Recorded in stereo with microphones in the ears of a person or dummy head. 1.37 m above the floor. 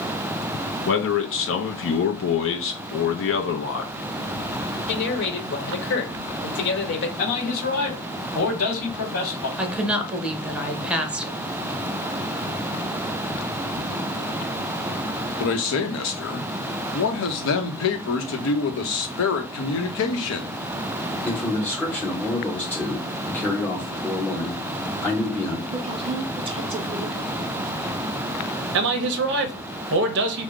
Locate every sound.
0.9 s a man speaking: 55° left (ahead or behind), 0.6 m
4.9 s a man speaking: 55° left (ahead or behind), 1.2 m
7.2 s a man speaking: 70° left (ahead or behind), 1.2 m
9.6 s a woman speaking: 5° right (ahead or behind), 0.9 m
15.4 s a man speaking: 70° left (ahead or behind), 0.8 m
21.2 s a man speaking: 10° left (ahead or behind), 1.8 m
25.7 s a woman speaking: 25° right (ahead or behind), 0.5 m
28.7 s a man speaking: 55° right (ahead or behind), 0.5 m